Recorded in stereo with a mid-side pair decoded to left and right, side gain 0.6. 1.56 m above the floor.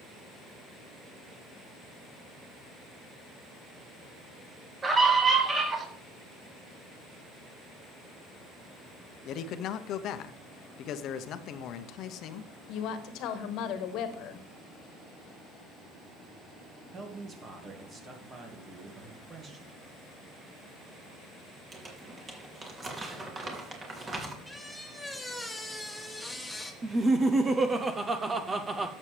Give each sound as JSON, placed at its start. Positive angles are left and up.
{"t": 4.8, "sound": "a scream", "azimuth_deg": -30, "distance_m": 5.5}
{"t": 9.2, "sound": "a man speaking", "azimuth_deg": 60, "distance_m": 0.9}
{"t": 12.7, "sound": "a woman speaking", "azimuth_deg": 65, "distance_m": 1.5}
{"t": 16.9, "sound": "a man speaking", "azimuth_deg": -35, "distance_m": 2.5}
{"t": 21.7, "sound": "crumpling", "azimuth_deg": -25, "distance_m": 2.5}
{"t": 24.5, "sound": "a squeak", "azimuth_deg": 5, "distance_m": 1.9}
{"t": 26.8, "sound": "laughter", "azimuth_deg": -25, "distance_m": 0.8}